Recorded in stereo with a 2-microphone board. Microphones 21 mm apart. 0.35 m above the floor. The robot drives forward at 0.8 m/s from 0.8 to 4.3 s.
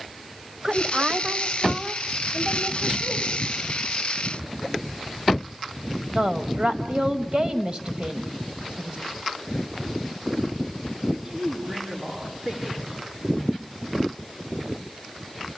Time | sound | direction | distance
0.6 | a woman speaking | 45° right (ahead or behind) | 1.2 m
6.2 | a woman speaking | 45° right (ahead or behind) | 1.8 m
11.1 | a man speaking | 40° right (ahead or behind) | 6 m